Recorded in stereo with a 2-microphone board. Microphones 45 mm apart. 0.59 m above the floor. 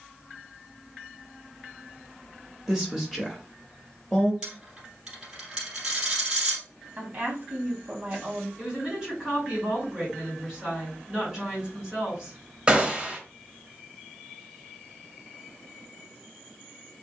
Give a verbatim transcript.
This was Jeff. Oh. I'm asking you for my own. It was a miniature copy of all the great men of Versailles, not giants themselves.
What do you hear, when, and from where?
2.7 s a woman speaking: 5° right (ahead or behind), 0.6 m
4.4 s a dropped coin: 15° right (ahead or behind), 1.8 m
7.0 s a woman speaking: 40° right (ahead or behind), 0.8 m
8.6 s a woman speaking: 25° right (ahead or behind), 1.9 m
12.7 s a gunshot: 25° right (ahead or behind), 0.7 m